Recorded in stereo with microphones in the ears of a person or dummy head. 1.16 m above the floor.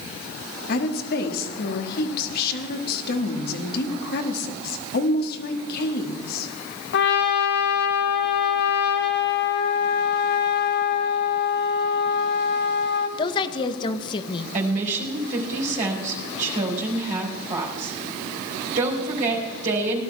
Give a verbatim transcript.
At its base, there were heaps of shattered stones and deep crevices, almost like caves. Those ideas don't suit me. Admission fifty cents. Children have props. Don't forget day and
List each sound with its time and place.
0.7 s a woman speaking: 60° left (ahead or behind), 1.9 m
6.9 s a trumpet: 50° left (ahead or behind), 1.0 m
13.2 s a woman speaking: 30° left (ahead or behind), 1.0 m
14.5 s a woman speaking: 35° right (ahead or behind), 4 m